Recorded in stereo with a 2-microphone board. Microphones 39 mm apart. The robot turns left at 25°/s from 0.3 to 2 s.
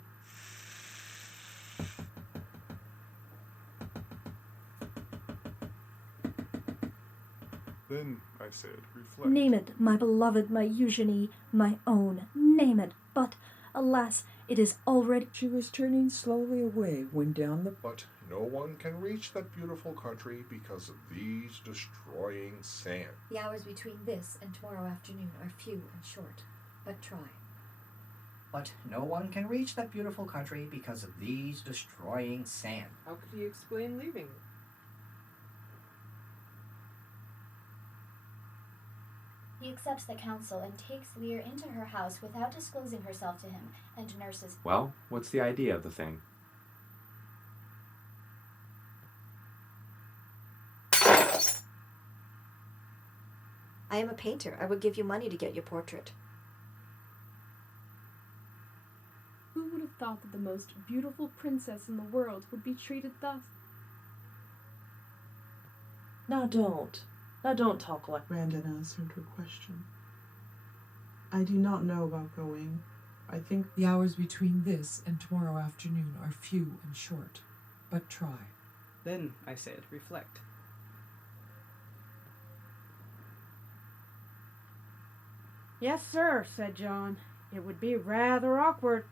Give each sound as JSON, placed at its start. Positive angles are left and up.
{"t": 1.8, "sound": "tapping", "side_deg": -75, "distance_m": 1.0}
{"t": 7.9, "sound": "a man speaking", "side_deg": 65, "distance_m": 0.7}
{"t": 9.2, "sound": "a woman speaking", "side_deg": 45, "distance_m": 0.6}
{"t": 15.3, "sound": "a woman speaking", "side_deg": -60, "distance_m": 0.7}
{"t": 17.8, "sound": "a man speaking", "side_deg": -20, "distance_m": 0.9}
{"t": 23.3, "sound": "a woman speaking", "side_deg": -30, "distance_m": 1.1}
{"t": 28.5, "sound": "a man speaking", "side_deg": -50, "distance_m": 2.0}
{"t": 33.0, "sound": "a woman speaking", "side_deg": -70, "distance_m": 1.8}
{"t": 39.6, "sound": "a woman speaking", "side_deg": 60, "distance_m": 1.6}
{"t": 44.6, "sound": "a man speaking", "side_deg": -20, "distance_m": 0.7}
{"t": 50.9, "sound": "breaking glass", "side_deg": 25, "distance_m": 0.9}
{"t": 53.9, "sound": "a woman speaking", "side_deg": 5, "distance_m": 0.8}
{"t": 59.5, "sound": "a woman speaking", "side_deg": 50, "distance_m": 0.7}
{"t": 66.3, "sound": "a woman speaking", "side_deg": -30, "distance_m": 0.8}
{"t": 68.3, "sound": "a woman speaking", "side_deg": -35, "distance_m": 1.8}
{"t": 73.8, "sound": "a woman speaking", "side_deg": -80, "distance_m": 2.0}
{"t": 79.0, "sound": "a man speaking", "side_deg": 35, "distance_m": 0.6}
{"t": 85.8, "sound": "a woman speaking", "side_deg": -45, "distance_m": 0.6}